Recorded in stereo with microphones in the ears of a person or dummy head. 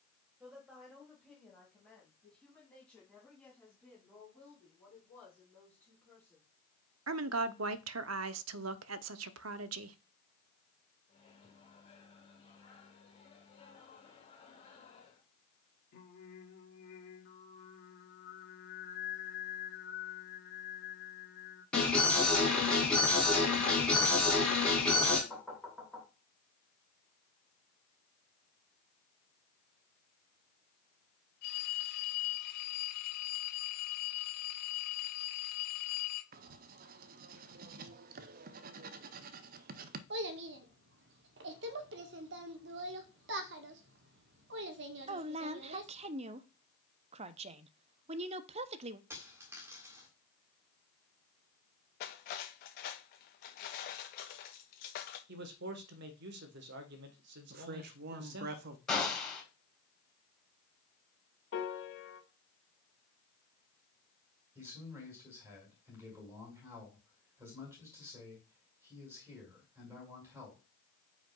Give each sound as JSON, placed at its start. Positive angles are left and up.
{"t": 0.4, "sound": "a woman speaking", "side_deg": -5, "distance_m": 1.7}
{"t": 7.1, "sound": "a woman speaking", "side_deg": -80, "distance_m": 0.7}
{"t": 11.1, "sound": "a microwave", "side_deg": 40, "distance_m": 4.0}
{"t": 15.9, "sound": "singing", "side_deg": 55, "distance_m": 1.8}
{"t": 21.7, "sound": "an alarm", "side_deg": 5, "distance_m": 5.0}
{"t": 25.3, "sound": "knocking", "side_deg": 0, "distance_m": 3.5}
{"t": 31.4, "sound": "a phone ringing", "side_deg": 60, "distance_m": 1.6}
{"t": 36.3, "sound": "writing", "side_deg": -55, "distance_m": 0.6}
{"t": 40.1, "sound": "a child speaking", "side_deg": -70, "distance_m": 1.4}
{"t": 45.1, "sound": "a woman speaking", "side_deg": -40, "distance_m": 0.6}
{"t": 49.1, "sound": "a dropped coin", "side_deg": -10, "distance_m": 1.7}
{"t": 52.0, "sound": "cutlery clinking", "side_deg": 50, "distance_m": 0.9}
{"t": 55.3, "sound": "a man speaking", "side_deg": -70, "distance_m": 1.4}
{"t": 57.5, "sound": "a man speaking", "side_deg": -60, "distance_m": 0.9}
{"t": 58.9, "sound": "a gunshot", "side_deg": 5, "distance_m": 3.0}
{"t": 61.5, "sound": "a piano", "side_deg": 80, "distance_m": 2.0}
{"t": 64.5, "sound": "a man speaking", "side_deg": -10, "distance_m": 5.0}